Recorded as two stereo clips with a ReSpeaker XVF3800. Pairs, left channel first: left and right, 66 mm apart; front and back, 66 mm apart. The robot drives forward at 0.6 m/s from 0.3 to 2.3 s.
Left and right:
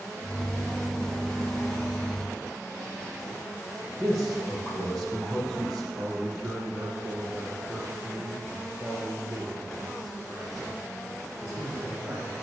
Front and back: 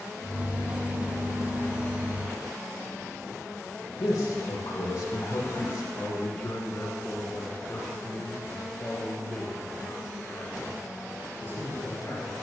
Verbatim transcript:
Yes, of course, because it's our agenda for the first meeting following the event. This is the time.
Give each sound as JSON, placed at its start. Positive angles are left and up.
{"t": 4.0, "sound": "a man speaking", "azimuth_deg": 5, "distance_m": 5.5}
{"t": 5.9, "sound": "a man speaking", "azimuth_deg": -15, "distance_m": 1.9}
{"t": 11.4, "sound": "a man speaking", "azimuth_deg": -25, "distance_m": 3.0}